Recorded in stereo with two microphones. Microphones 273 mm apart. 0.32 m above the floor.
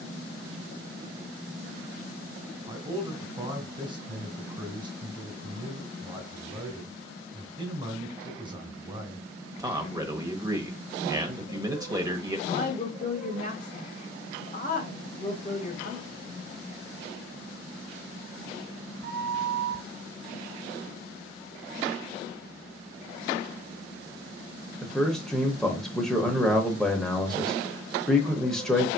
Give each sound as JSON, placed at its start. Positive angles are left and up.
{"t": 2.7, "sound": "a man speaking", "side_deg": -15, "distance_m": 1.5}
{"t": 9.6, "sound": "a man speaking", "side_deg": -15, "distance_m": 1.0}
{"t": 12.5, "sound": "a woman speaking", "side_deg": 30, "distance_m": 1.2}
{"t": 19.0, "sound": "a flute", "side_deg": -35, "distance_m": 1.0}
{"t": 24.8, "sound": "a man speaking", "side_deg": 0, "distance_m": 0.8}